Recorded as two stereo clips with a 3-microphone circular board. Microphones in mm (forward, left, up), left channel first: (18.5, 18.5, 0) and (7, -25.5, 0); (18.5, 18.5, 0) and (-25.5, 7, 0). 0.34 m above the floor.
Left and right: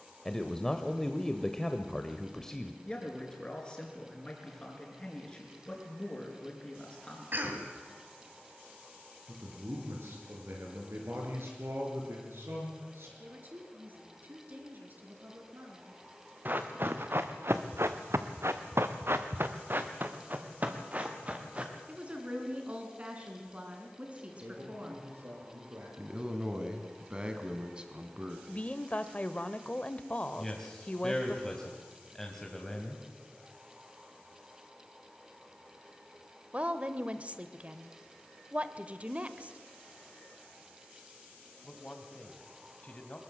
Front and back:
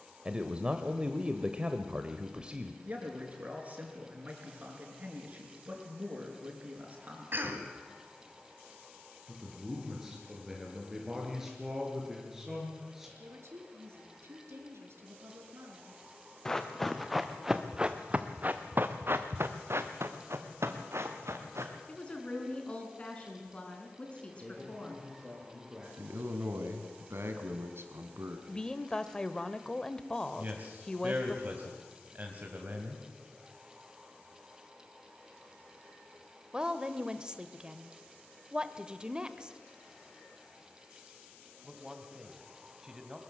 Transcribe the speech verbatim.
And it was not only we of the cabin party who perceived. The other words were all simple and might be found in any issue, but more would be less common. But the movements of the heavenly bodies fall within the sun. They were too easy, too dangerous for the public mind. It was a roomy, old-fashioned fly with seats for four. In Illinois, bag limits on birds. Being thus ironical and bald, yes, he was very the pleasant, answered the landlord. Well, then you went to sleep again. What did you do next? But one thing, she did not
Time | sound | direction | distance
0.2 | a man speaking | 140° left | 1.0 m
2.9 | a man speaking | 140° left | 4.5 m
7.3 | a cough | 140° right | 3 m
9.3 | a man speaking | 85° right | 6 m
13.2 | a woman speaking | 150° right | 4 m
16.4 | running footsteps | 65° right | 2 m
21.9 | a woman speaking | 50° right | 4 m
24.3 | a man speaking | 85° right | 7 m
26.0 | a man speaking | 175° right | 2.5 m
28.5 | a woman speaking | 70° left | 1.0 m
30.4 | a man speaking | 150° left | 2 m
36.5 | a woman speaking | 115° right | 1.0 m
41.6 | a man speaking | 120° left | 2.5 m